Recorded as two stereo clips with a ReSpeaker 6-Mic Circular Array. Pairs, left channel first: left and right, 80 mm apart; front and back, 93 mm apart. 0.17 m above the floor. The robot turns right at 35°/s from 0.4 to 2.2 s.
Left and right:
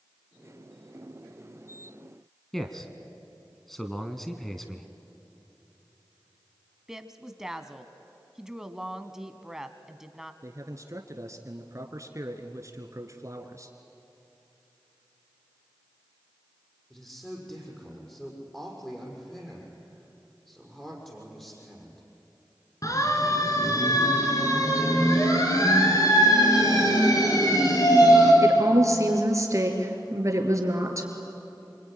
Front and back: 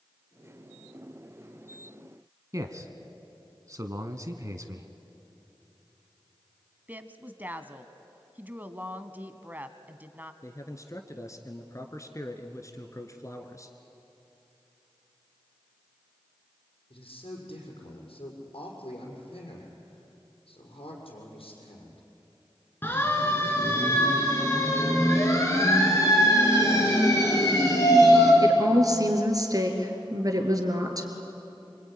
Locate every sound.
2.5 s a man speaking: 170° left, 1.5 m
6.9 s a woman speaking: 165° right, 1.2 m
10.4 s a man speaking: 50° right, 1.9 m
16.9 s a man speaking: 5° left, 6 m
22.8 s a siren: 60° left, 3 m; by 28.3 s 50° left, 6 m
28.4 s a woman speaking: 135° right, 3.5 m